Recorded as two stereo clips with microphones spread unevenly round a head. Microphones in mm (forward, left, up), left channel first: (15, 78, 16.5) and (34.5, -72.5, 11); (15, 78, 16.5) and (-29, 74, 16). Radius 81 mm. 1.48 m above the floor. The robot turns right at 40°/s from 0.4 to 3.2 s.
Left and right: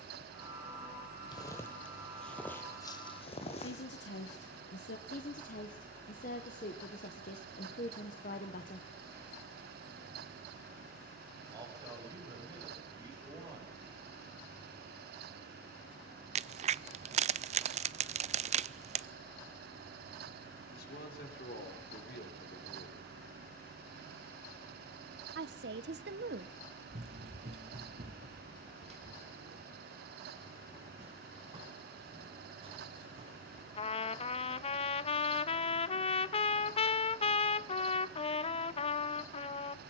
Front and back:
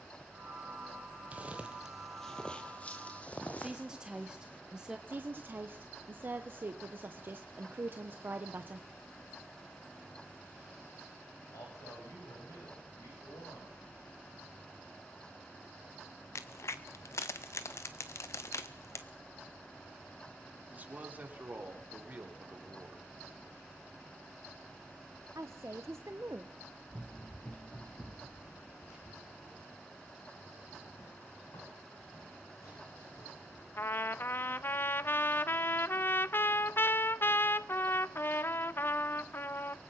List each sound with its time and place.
1.3 s footsteps: 145° left, 1.9 m; by 4.6 s 55° left, 4 m
3.6 s a woman speaking: 110° left, 1.3 m
5.1 s a woman speaking: 140° left, 1.2 m
11.5 s a man speaking: 20° right, 9 m
16.4 s a crack: 35° right, 0.5 m
20.7 s a man speaking: 135° left, 4 m
25.4 s a woman speaking: 110° right, 0.8 m
26.9 s running footsteps: 60° right, 1.9 m; by 33.7 s 30° right, 6 m
33.8 s a trumpet: 45° left, 0.7 m